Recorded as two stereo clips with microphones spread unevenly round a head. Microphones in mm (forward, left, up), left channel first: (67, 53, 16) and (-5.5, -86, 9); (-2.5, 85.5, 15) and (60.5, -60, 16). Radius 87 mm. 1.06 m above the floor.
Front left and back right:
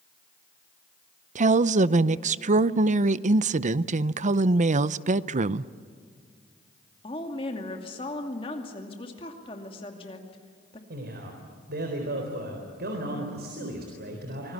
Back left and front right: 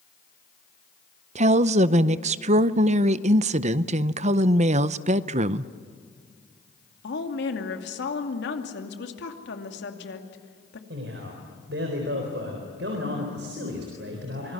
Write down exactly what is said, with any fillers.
Tells of an extraordinary incident in Cullen Mayle's bedroom. All manner of solemn nonsense was talked on the subject, but Anyhow, there they both were, going on at the silliest rate about how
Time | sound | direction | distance
1.4 | a woman speaking | 100° right | 0.6 m
7.0 | a woman speaking | 125° left | 2.5 m
10.9 | a man speaking | 95° right | 4 m